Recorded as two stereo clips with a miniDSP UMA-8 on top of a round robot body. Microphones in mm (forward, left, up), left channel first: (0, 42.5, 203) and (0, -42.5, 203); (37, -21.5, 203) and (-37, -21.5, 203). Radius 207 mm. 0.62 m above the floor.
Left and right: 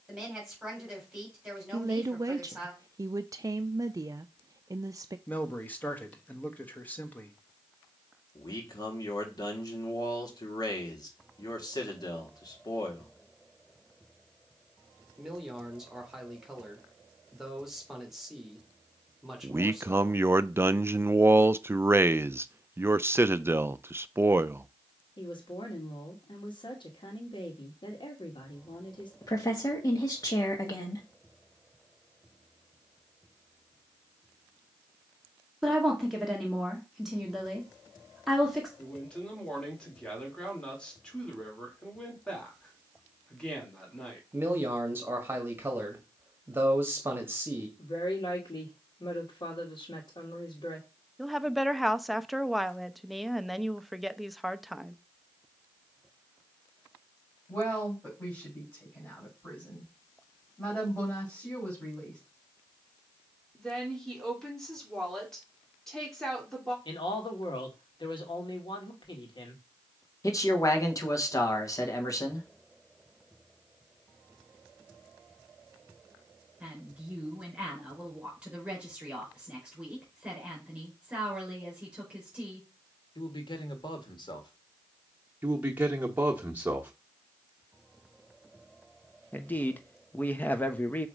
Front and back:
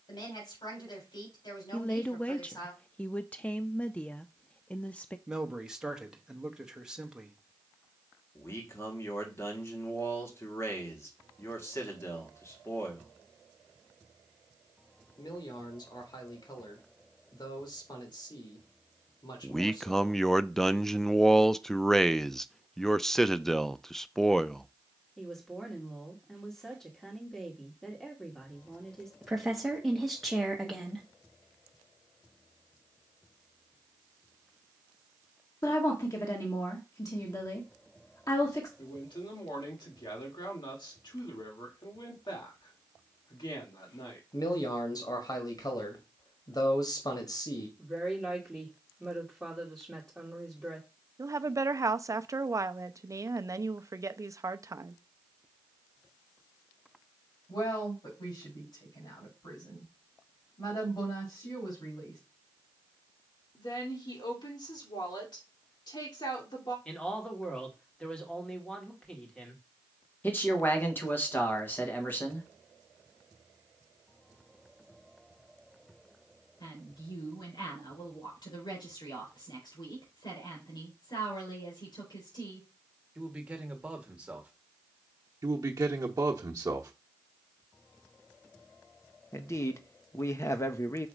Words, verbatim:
The men had sprung to their feet. There was no he laid a wager he would tame Medea in the spectacle. Melbury started and looked at her simply. We come your dungeon walls to raze, your citadel to spoil. Mill yarns are highly colored, those spun at sea, much more We so. come your dungeon walls to raze, your citadel to spoil. He was born in Lowell and was such a cunning baby that everybody wanted his... Professor in his chair again. But I won't think of it any more, continued Lily. I will fix... We went in the morning to gather ground nuts to the river and went back. Again that night. Mill yarns are highly colored, those spun at sea. Very likely, muttered Father De Smet under his breath. You'll have a better house after a while, Antonia, and then you will forget these hard times. Well, but we should be taken out of prison. Madame Bonacieux was released. Then he opens his wallet, takes out the box. In all the world, there was only one who pitied him. Hitch your wagon to a star, said Emerson. And you and Anna will walk to the registry office next week, said Anthony, sourly as he took his tea. He will be getting above himself. He will be getting above himself. Indeed, we have every reason.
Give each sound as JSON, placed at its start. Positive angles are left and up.
{"t": 0.1, "sound": "a woman speaking", "azimuth_deg": -5, "distance_m": 4.0}
{"t": 1.7, "sound": "a woman speaking", "azimuth_deg": -65, "distance_m": 0.6}
{"t": 5.3, "sound": "a man speaking", "azimuth_deg": 115, "distance_m": 1.2}
{"t": 8.3, "sound": "a man speaking", "azimuth_deg": 55, "distance_m": 1.9}
{"t": 15.2, "sound": "a man speaking", "azimuth_deg": -5, "distance_m": 2.0}
{"t": 19.4, "sound": "a man speaking", "azimuth_deg": -80, "distance_m": 0.6}
{"t": 25.2, "sound": "a woman speaking", "azimuth_deg": 80, "distance_m": 1.8}
{"t": 29.2, "sound": "a woman speaking", "azimuth_deg": 90, "distance_m": 1.4}
{"t": 35.6, "sound": "a woman speaking", "azimuth_deg": 0, "distance_m": 1.5}
{"t": 38.8, "sound": "a man speaking", "azimuth_deg": 10, "distance_m": 2.0}
{"t": 44.3, "sound": "a man speaking", "azimuth_deg": -25, "distance_m": 1.5}
{"t": 47.8, "sound": "a woman speaking", "azimuth_deg": 85, "distance_m": 1.9}
{"t": 51.2, "sound": "a woman speaking", "azimuth_deg": 180, "distance_m": 0.6}
{"t": 57.5, "sound": "a woman speaking", "azimuth_deg": 20, "distance_m": 4.5}
{"t": 63.5, "sound": "a woman speaking", "azimuth_deg": 5, "distance_m": 2.5}
{"t": 66.8, "sound": "a man speaking", "azimuth_deg": 75, "distance_m": 1.8}
{"t": 70.2, "sound": "a man speaking", "azimuth_deg": 55, "distance_m": 1.7}
{"t": 76.6, "sound": "a woman speaking", "azimuth_deg": -10, "distance_m": 4.0}
{"t": 83.2, "sound": "a man speaking", "azimuth_deg": 105, "distance_m": 1.7}
{"t": 85.4, "sound": "a man speaking", "azimuth_deg": -155, "distance_m": 1.0}
{"t": 89.3, "sound": "a man speaking", "azimuth_deg": 30, "distance_m": 1.0}